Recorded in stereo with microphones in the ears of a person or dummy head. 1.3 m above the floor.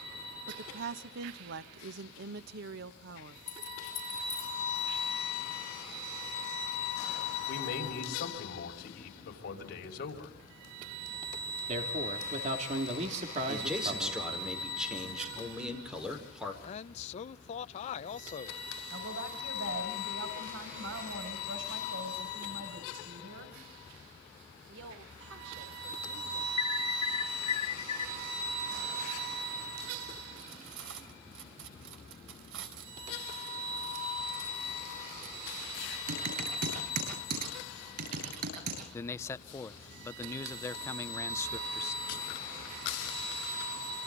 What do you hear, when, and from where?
0.5 s a woman speaking: 65° right (ahead or behind), 1.1 m
3.5 s keys jangling: 65° left (ahead or behind), 5.5 m
7.5 s a man speaking: 60° left (ahead or behind), 6 m
11.7 s a man speaking: 40° right (ahead or behind), 3 m
13.5 s a man speaking: centre (ahead or behind), 5 m
16.6 s a man speaking: 40° left (ahead or behind), 0.8 m
18.9 s a woman speaking: 90° right, 6.5 m
24.7 s a woman speaking: 70° right (ahead or behind), 3.5 m
26.6 s an alarm: 40° left (ahead or behind), 2.5 m
30.4 s cutlery clinking: 80° right, 4 m
36.1 s typing on a keyboard: 60° right (ahead or behind), 9 m
38.9 s a man speaking: 20° left (ahead or behind), 0.9 m
42.1 s tapping: 70° left (ahead or behind), 7 m